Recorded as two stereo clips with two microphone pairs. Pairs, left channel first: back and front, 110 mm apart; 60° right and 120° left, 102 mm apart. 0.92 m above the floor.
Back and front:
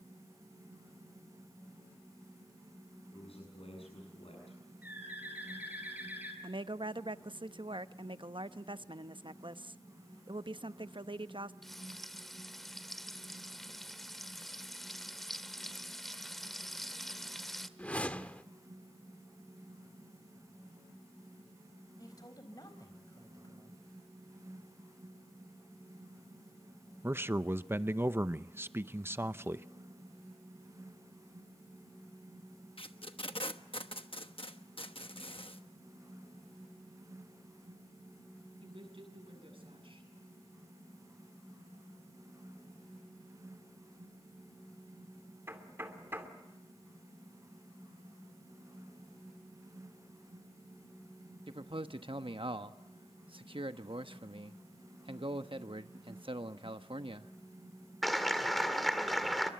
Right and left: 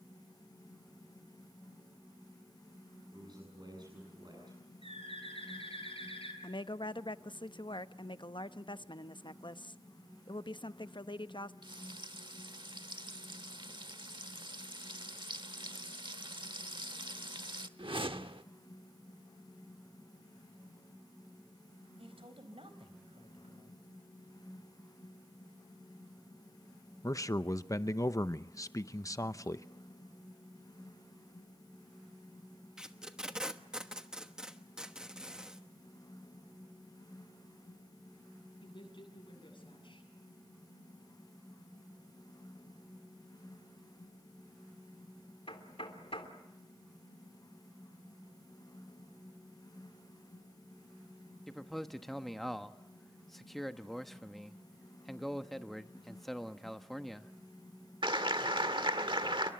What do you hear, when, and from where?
3.1 s a man speaking: 160° left, 7.5 m
4.8 s a bird: 75° right, 7 m
6.4 s a woman speaking: 30° right, 0.7 m
11.6 s frying: 90° left, 1.1 m
17.8 s a whoosh: 100° left, 1.0 m
22.0 s a man speaking: 125° left, 4.5 m
27.0 s a man speaking: 50° right, 0.6 m
32.8 s tape being pulled: 165° right, 1.1 m
38.6 s a woman speaking: 30° right, 9 m
45.5 s knocking: 70° right, 3 m
51.5 s a man speaking: 30° left, 1.0 m
58.0 s a clap: 90° left, 1.9 m